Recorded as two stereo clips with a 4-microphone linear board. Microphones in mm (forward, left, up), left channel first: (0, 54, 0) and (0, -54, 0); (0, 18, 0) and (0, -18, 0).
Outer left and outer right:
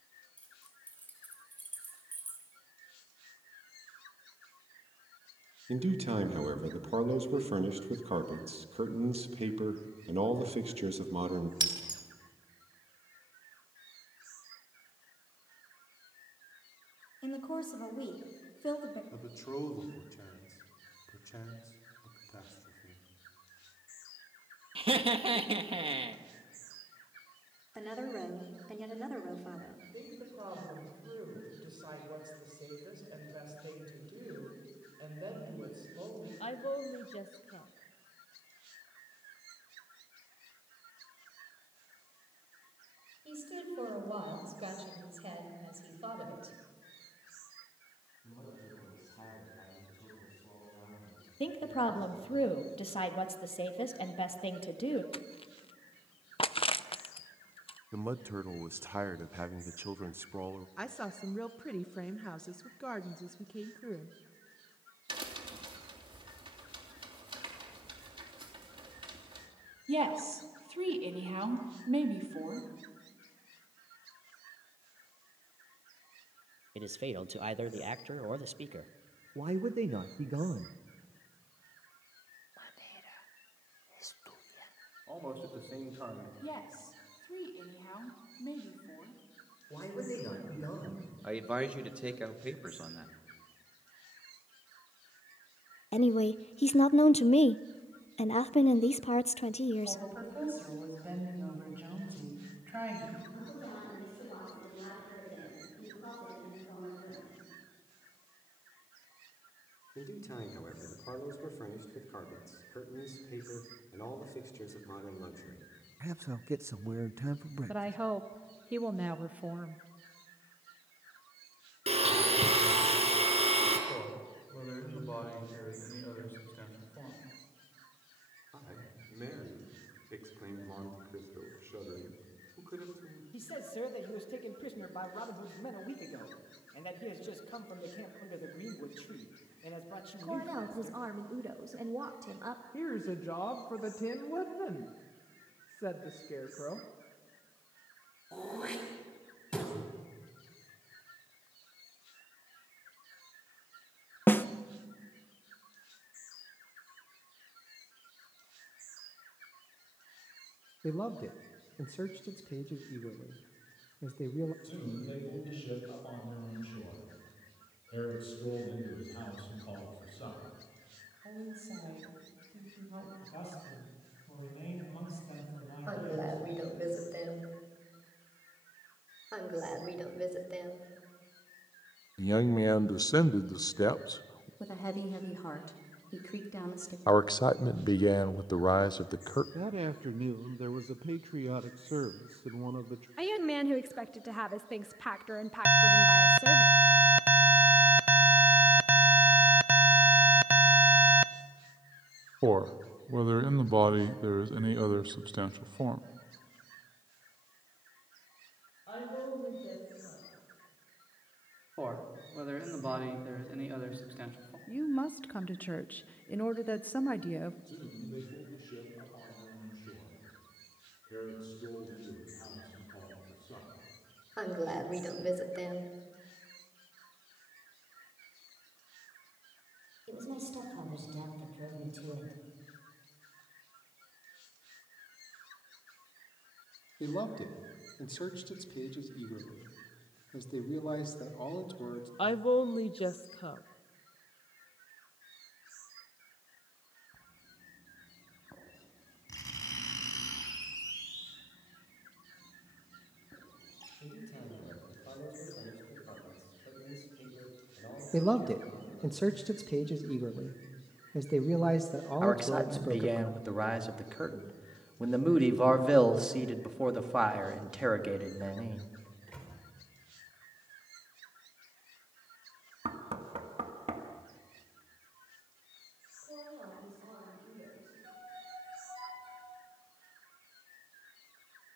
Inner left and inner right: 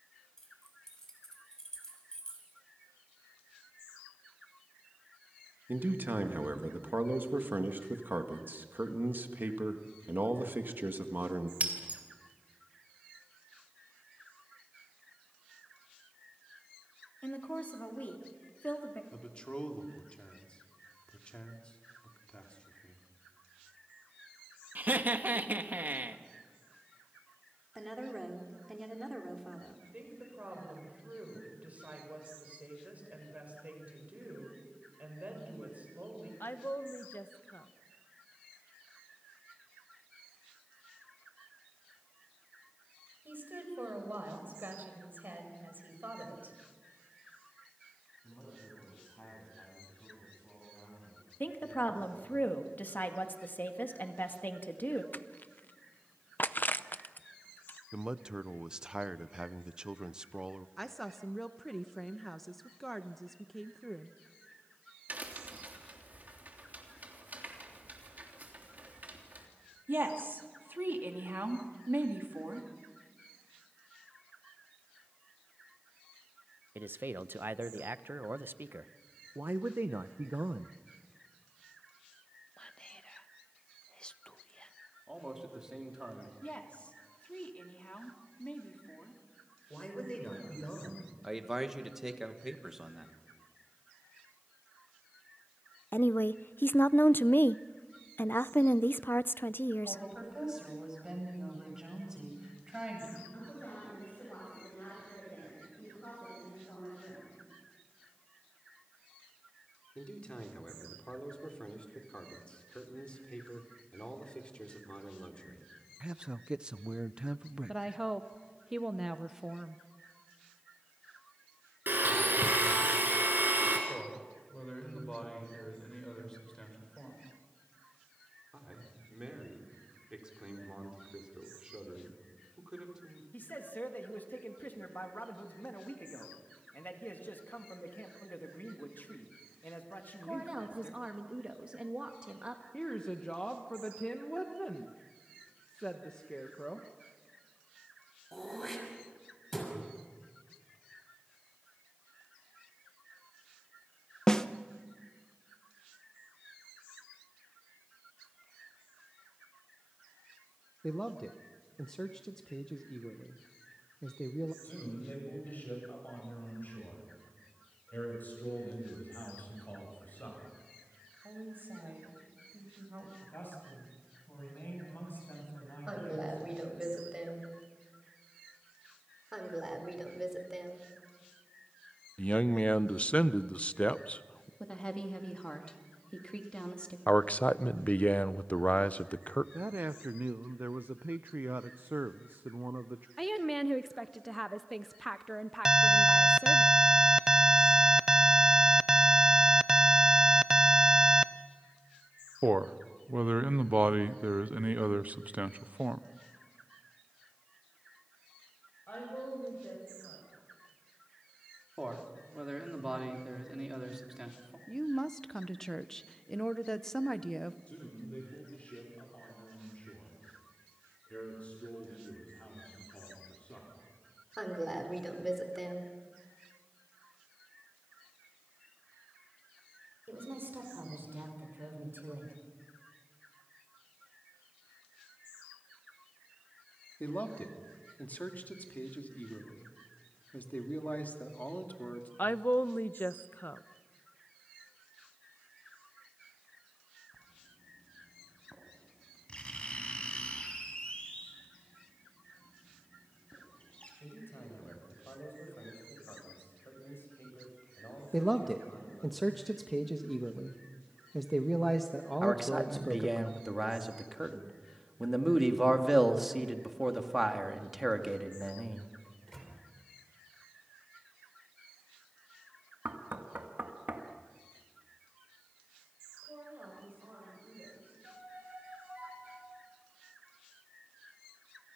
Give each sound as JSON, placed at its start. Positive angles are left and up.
{"t": 0.4, "sound": "keys jangling", "side_deg": 10, "distance_m": 6.0}
{"t": 5.7, "sound": "a man speaking", "side_deg": -70, "distance_m": 1.7}
{"t": 11.6, "sound": "breaking glass", "side_deg": -45, "distance_m": 2.5}
{"t": 17.2, "sound": "a woman speaking", "side_deg": 50, "distance_m": 2.5}
{"t": 19.1, "sound": "a man speaking", "side_deg": 30, "distance_m": 3.0}
{"t": 24.8, "sound": "laughter", "side_deg": -55, "distance_m": 1.5}
{"t": 27.8, "sound": "a woman speaking", "side_deg": 0, "distance_m": 3.0}
{"t": 29.9, "sound": "a woman speaking", "side_deg": -45, "distance_m": 6.5}
{"t": 36.4, "sound": "a woman speaking", "side_deg": 80, "distance_m": 1.2}
{"t": 43.2, "sound": "a woman speaking", "side_deg": -65, "distance_m": 5.0}
{"t": 48.2, "sound": "a man speaking", "side_deg": 45, "distance_m": 7.5}
{"t": 51.4, "sound": "a woman speaking", "side_deg": 60, "distance_m": 1.9}
{"t": 55.1, "sound": "crushing", "side_deg": 55, "distance_m": 0.7}
{"t": 57.9, "sound": "a man speaking", "side_deg": -20, "distance_m": 0.7}
{"t": 60.8, "sound": "a woman speaking", "side_deg": 10, "distance_m": 0.8}
{"t": 65.1, "sound": "a crack", "side_deg": -50, "distance_m": 3.5}
{"t": 69.9, "sound": "a woman speaking", "side_deg": -70, "distance_m": 2.5}
{"t": 76.8, "sound": "a man speaking", "side_deg": -80, "distance_m": 0.7}
{"t": 79.3, "sound": "a man speaking", "side_deg": -85, "distance_m": 0.6}
{"t": 82.6, "sound": "whispering", "side_deg": 30, "distance_m": 0.8}
{"t": 85.1, "sound": "a man speaking", "side_deg": -20, "distance_m": 3.5}
{"t": 86.4, "sound": "a woman speaking", "side_deg": 40, "distance_m": 2.5}
{"t": 89.7, "sound": "a man speaking", "side_deg": 30, "distance_m": 6.0}
{"t": 91.2, "sound": "a man speaking", "side_deg": -10, "distance_m": 1.8}
{"t": 95.9, "sound": "a woman speaking", "side_deg": 80, "distance_m": 0.5}
{"t": 99.8, "sound": "a woman speaking", "side_deg": -20, "distance_m": 9.5}
{"t": 103.3, "sound": "a woman speaking", "side_deg": 75, "distance_m": 9.5}
{"t": 110.0, "sound": "a man speaking", "side_deg": 30, "distance_m": 3.0}
{"t": 116.0, "sound": "a man speaking", "side_deg": -25, "distance_m": 0.5}
{"t": 117.7, "sound": "a woman speaking", "side_deg": -15, "distance_m": 0.8}
{"t": 121.9, "sound": "a blender", "side_deg": -70, "distance_m": 3.5}
{"t": 123.9, "sound": "a man speaking", "side_deg": 20, "distance_m": 6.0}
{"t": 128.5, "sound": "a man speaking", "side_deg": -25, "distance_m": 4.0}
{"t": 133.3, "sound": "a man speaking", "side_deg": 55, "distance_m": 2.5}
{"t": 140.2, "sound": "a woman speaking", "side_deg": -30, "distance_m": 1.3}
{"t": 142.7, "sound": "a woman speaking", "side_deg": 30, "distance_m": 1.2}
{"t": 148.3, "sound": "throat clearing", "side_deg": 5, "distance_m": 6.5}
{"t": 154.3, "sound": "a snare drum", "side_deg": 15, "distance_m": 0.9}
{"t": 160.8, "sound": "a man speaking", "side_deg": 20, "distance_m": 0.9}
{"t": 164.6, "sound": "a man speaking", "side_deg": 55, "distance_m": 8.5}
{"t": 171.2, "sound": "a woman speaking", "side_deg": -75, "distance_m": 6.5}
{"t": 173.2, "sound": "a man speaking", "side_deg": 70, "distance_m": 9.0}
{"t": 175.9, "sound": "a woman speaking", "side_deg": -20, "distance_m": 6.5}
{"t": 179.3, "sound": "a woman speaking", "side_deg": -5, "distance_m": 4.0}
{"t": 182.2, "sound": "a man speaking", "side_deg": 35, "distance_m": 0.6}
{"t": 184.6, "sound": "a woman speaking", "side_deg": 25, "distance_m": 2.0}
{"t": 187.1, "sound": "a man speaking", "side_deg": 40, "distance_m": 0.7}
{"t": 189.5, "sound": "a man speaking", "side_deg": -65, "distance_m": 0.5}
{"t": 193.2, "sound": "a woman speaking", "side_deg": 0, "distance_m": 0.6}
{"t": 195.7, "sound": "an alarm", "side_deg": -15, "distance_m": 0.5}
{"t": 202.4, "sound": "a man speaking", "side_deg": -45, "distance_m": 0.7}
{"t": 208.9, "sound": "a woman speaking", "side_deg": 65, "distance_m": 7.0}
{"t": 211.8, "sound": "a man speaking", "side_deg": -15, "distance_m": 3.5}
{"t": 214.7, "sound": "a woman speaking", "side_deg": 15, "distance_m": 0.9}
{"t": 217.7, "sound": "a man speaking", "side_deg": 40, "distance_m": 4.5}
{"t": 224.4, "sound": "a woman speaking", "side_deg": 0, "distance_m": 4.0}
{"t": 230.1, "sound": "a woman speaking", "side_deg": -75, "distance_m": 6.0}
{"t": 237.0, "sound": "a man speaking", "side_deg": 50, "distance_m": 2.0}
{"t": 242.2, "sound": "a woman speaking", "side_deg": 60, "distance_m": 0.6}
{"t": 247.1, "sound": "writing", "side_deg": 35, "distance_m": 5.0}
{"t": 254.0, "sound": "a man speaking", "side_deg": 85, "distance_m": 7.0}
{"t": 258.1, "sound": "a man speaking", "side_deg": 0, "distance_m": 1.1}
{"t": 262.2, "sound": "a man speaking", "side_deg": -5, "distance_m": 1.9}
{"t": 269.1, "sound": "a microwave", "side_deg": 10, "distance_m": 4.5}
{"t": 272.9, "sound": "knocking", "side_deg": -70, "distance_m": 1.7}
{"t": 276.2, "sound": "a woman speaking", "side_deg": -80, "distance_m": 5.5}
{"t": 278.0, "sound": "a violin", "side_deg": -45, "distance_m": 10.0}